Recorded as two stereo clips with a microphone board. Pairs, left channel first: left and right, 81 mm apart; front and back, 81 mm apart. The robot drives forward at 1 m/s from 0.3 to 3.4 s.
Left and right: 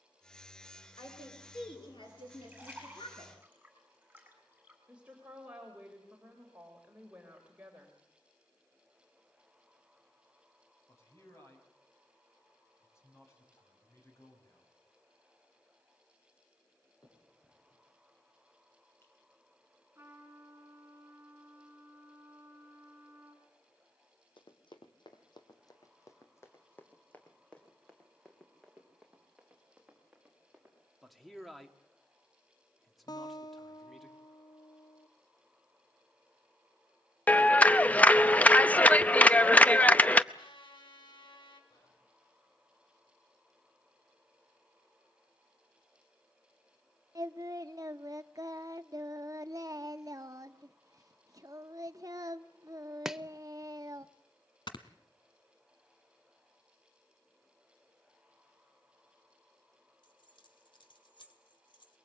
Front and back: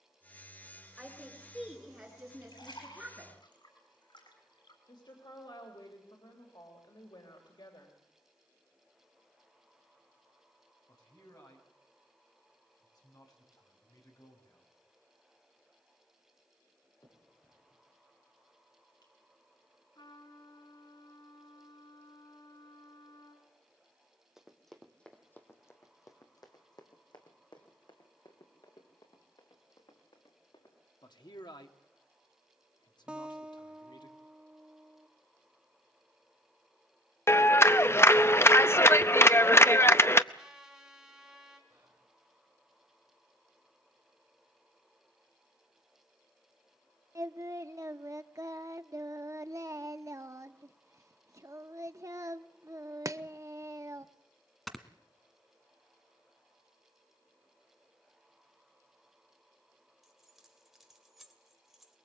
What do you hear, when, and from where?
1.0 s a woman speaking: 80° left, 10 m; by 3.3 s 95° left, 10 m
2.4 s a splash: 15° right, 8 m
4.9 s a woman speaking: 15° right, 3.5 m
10.9 s a man speaking: 35° left, 6 m
17.0 s a finger snap: 35° left, 6.5 m
19.9 s a trumpet: 25° right, 5.5 m
24.4 s running footsteps: 95° left, 2.5 m; by 30.7 s 5° right, 7 m
31.0 s a man speaking: straight ahead, 1.8 m
33.1 s a guitar: 105° left, 0.7 m
37.3 s a clap: 30° left, 0.6 m
40.3 s a trumpet: 95° left, 3.5 m
41.7 s whispering: 110° left, 3 m
47.1 s singing: 135° right, 0.8 m
53.0 s chopping: 170° right, 0.6 m
54.7 s snoring: 85° left, 1.5 m
60.0 s keys jangling: 95° left, 2.5 m